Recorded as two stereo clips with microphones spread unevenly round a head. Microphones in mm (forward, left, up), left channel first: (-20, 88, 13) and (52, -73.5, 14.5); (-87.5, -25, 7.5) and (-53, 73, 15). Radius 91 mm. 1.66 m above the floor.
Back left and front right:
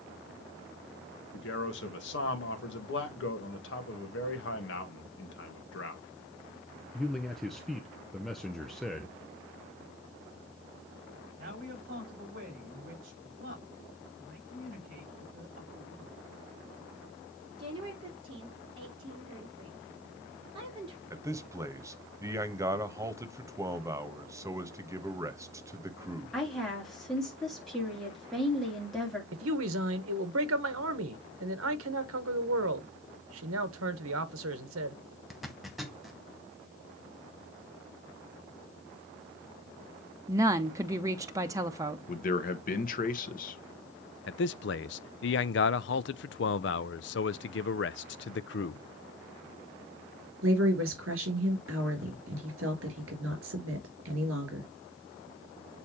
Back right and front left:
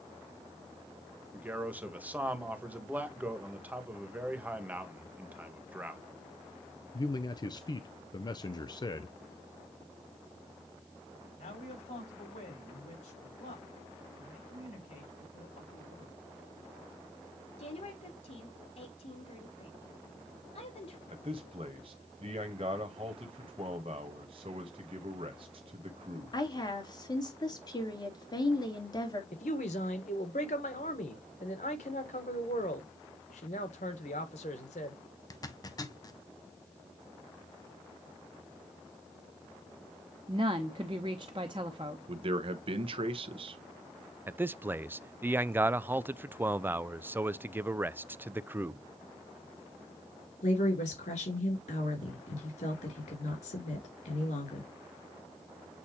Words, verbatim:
The Garos of Assam offers a black goat on the top of a very high mountain in time of drought. Kneeling at his feet, the messenger said, "Now we have thought of a way in which love might communicate with the upper world." January fifteenth, eighteen thirty-three. I have been At this place, the Angara halted for twelve hours so as to give a rest to the crew. I have, since this period, vainly endeavored. If you resign, it will break up my army, and then I cannot conquer the world. She now turned to the officers and said, None could be reached by telephone. Would there have been traces? At this place, the Angara halted for twelve hours so as to give a rest to the crew. Slavery was crushing him hourly, and he felt that he could not submit any longer.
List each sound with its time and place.
1.3 s a man speaking: 145° left, 1.7 m
6.9 s a man speaking: 155° right, 0.6 m
11.4 s a man speaking: 110° right, 6 m
17.6 s a woman speaking: 130° right, 4.5 m
21.1 s a man speaking: 10° left, 1.0 m
26.3 s a woman speaking: 155° right, 3 m
29.3 s a man speaking: 75° right, 1.2 m
35.3 s a zipper: 155° right, 1.0 m
40.3 s a woman speaking: 5° left, 0.6 m
42.1 s a man speaking: 80° left, 1.0 m
44.3 s a man speaking: 140° left, 0.5 m
50.4 s a woman speaking: 95° right, 3 m